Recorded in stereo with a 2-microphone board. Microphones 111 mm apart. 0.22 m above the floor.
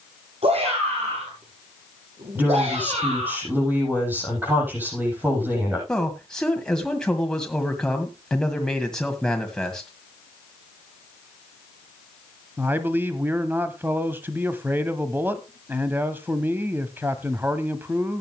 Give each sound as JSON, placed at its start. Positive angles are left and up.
{"t": 0.4, "sound": "a shout", "side_deg": -65, "distance_m": 7.0}
{"t": 2.4, "sound": "a woman speaking", "side_deg": -15, "distance_m": 7.5}
{"t": 5.9, "sound": "a man speaking", "side_deg": 5, "distance_m": 1.6}
{"t": 12.6, "sound": "a man speaking", "side_deg": -20, "distance_m": 1.0}